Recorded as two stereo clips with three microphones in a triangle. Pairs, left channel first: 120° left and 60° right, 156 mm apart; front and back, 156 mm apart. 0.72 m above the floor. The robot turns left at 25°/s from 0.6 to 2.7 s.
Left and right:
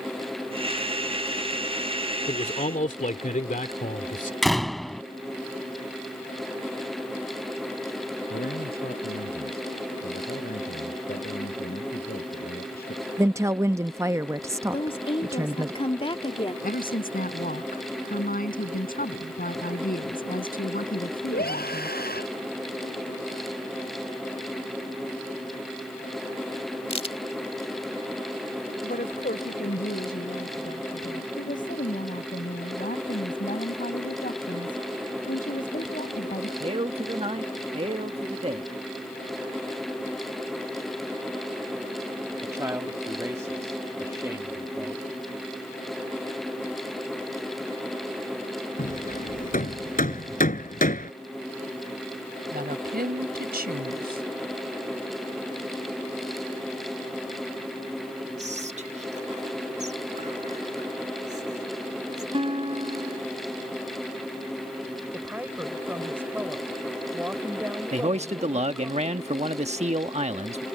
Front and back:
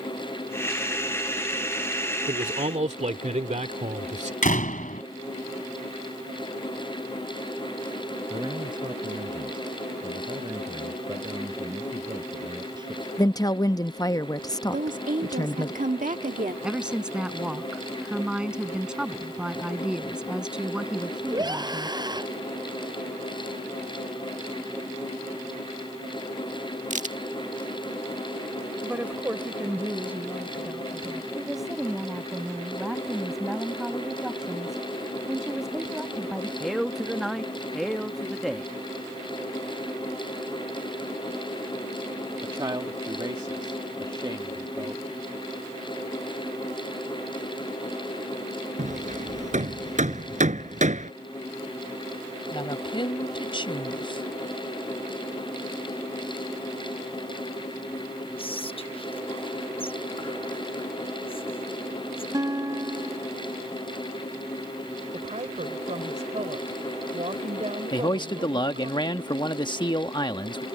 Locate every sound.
2.3 s a man speaking: 155° left; by 4.3 s 145° left
4.4 s a door slam: 30° left
8.3 s a man speaking: 120° left
13.2 s a woman speaking: 15° right
14.7 s a woman speaking: 165° left
16.6 s a woman speaking: 95° left
21.3 s a scream: 115° left
26.9 s a crack: 160° left
28.8 s a woman speaking: 100° left
31.3 s a woman speaking: 90° left
36.6 s a man speaking: 90° right
42.4 s a man speaking: 125° right
48.8 s hammering: 145° left
52.5 s a woman speaking: 55° right
58.4 s whispering: 40° right
62.3 s a guitar: 110° right
65.1 s a woman speaking: 135° right
67.9 s a man speaking: 50° right